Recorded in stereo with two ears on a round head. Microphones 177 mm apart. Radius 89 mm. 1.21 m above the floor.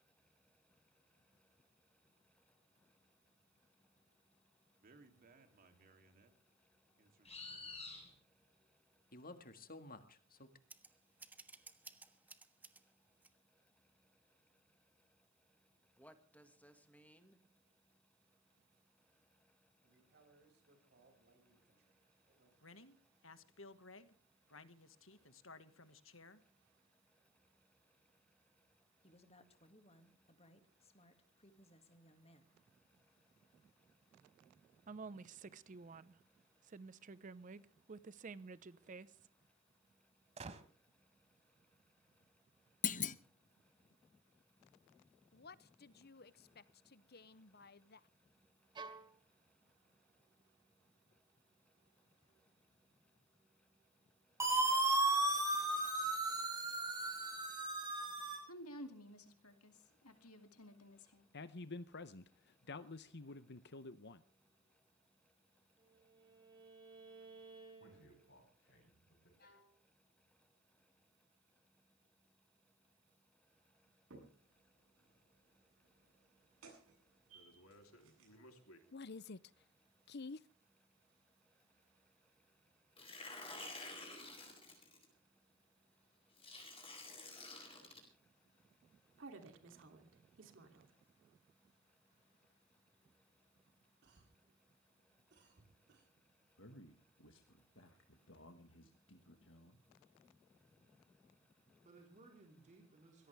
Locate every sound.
4.8 s a man speaking: 50° right (ahead or behind), 3 m
7.2 s a bird: 30° left (ahead or behind), 8.5 m
9.1 s a man speaking: 50° left (ahead or behind), 1.8 m
10.7 s scissors: 10° right (ahead or behind), 1.2 m
16.0 s a woman speaking: 10° left (ahead or behind), 1.8 m
19.8 s a man speaking: 55° right (ahead or behind), 6 m
22.6 s a man speaking: 70° left (ahead or behind), 1.6 m
29.0 s a woman speaking: 30° left (ahead or behind), 2 m
34.9 s a woman speaking: 40° right (ahead or behind), 0.8 m
40.4 s a gunshot: 35° right (ahead or behind), 1.5 m
42.8 s a clunk: 40° left (ahead or behind), 0.8 m
45.3 s a woman speaking: 50° left (ahead or behind), 0.7 m
48.8 s a violin: 25° right (ahead or behind), 1.9 m
54.4 s a siren: 15° right (ahead or behind), 6.5 m; by 58.4 s 25° right (ahead or behind), 8 m
58.5 s a woman speaking: 80° left, 2.5 m
61.3 s a man speaking: 60° left (ahead or behind), 0.7 m
65.8 s a violin: 25° right (ahead or behind), 7.5 m
67.8 s a man speaking: 50° left (ahead or behind), 8 m
69.4 s a violin: 50° left (ahead or behind), 5 m
74.1 s a crack: 85° right, 8.5 m
77.3 s a man speaking: 75° left (ahead or behind), 3.5 m
78.9 s a woman speaking: 55° left (ahead or behind), 0.5 m
83.0 s tearing paper: 30° left (ahead or behind), 8.5 m
89.2 s a woman speaking: 65° right (ahead or behind), 3 m
94.0 s a cough: 60° right (ahead or behind), 3.5 m
96.6 s a man speaking: 65° left (ahead or behind), 1.6 m
101.8 s a man speaking: 40° right (ahead or behind), 3.5 m